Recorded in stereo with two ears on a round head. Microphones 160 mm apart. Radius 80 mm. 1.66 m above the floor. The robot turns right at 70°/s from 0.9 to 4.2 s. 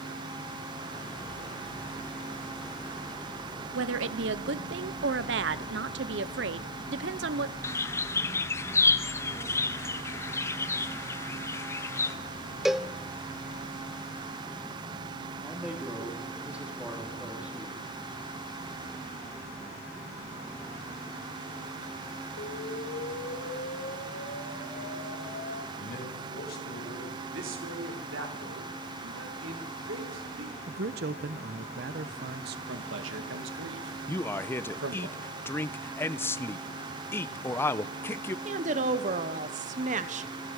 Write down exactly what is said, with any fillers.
Whether it be a good thing or a bad not to be afraid depends on what... On Lake Road, this is part of Clark Street. This road, that road. In great the bridge opened on a rather fun spring. Pleasure comes grief. You are here to eat, drink, and sleep. Eat, or I will kick you. Hand it over, or I'll smash you.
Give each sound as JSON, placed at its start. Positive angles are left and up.
{"t": 3.7, "sound": "a woman speaking", "azimuth_deg": -100, "distance_m": 0.9}
{"t": 7.6, "sound": "a bird", "side_deg": 15, "distance_m": 0.7}
{"t": 12.7, "sound": "a cowbell", "side_deg": 0, "distance_m": 0.5}
{"t": 15.4, "sound": "a man speaking", "side_deg": -5, "distance_m": 4.0}
{"t": 22.4, "sound": "an explosion", "side_deg": 70, "distance_m": 2.5}
{"t": 25.8, "sound": "a man speaking", "side_deg": 60, "distance_m": 9.0}
{"t": 27.3, "sound": "a man speaking", "side_deg": -80, "distance_m": 3.5}
{"t": 30.7, "sound": "a man speaking", "side_deg": -60, "distance_m": 0.9}
{"t": 32.7, "sound": "a man speaking", "side_deg": -80, "distance_m": 2.0}
{"t": 34.1, "sound": "a man speaking", "side_deg": 15, "distance_m": 0.6}
{"t": 38.5, "sound": "a woman speaking", "side_deg": -40, "distance_m": 1.3}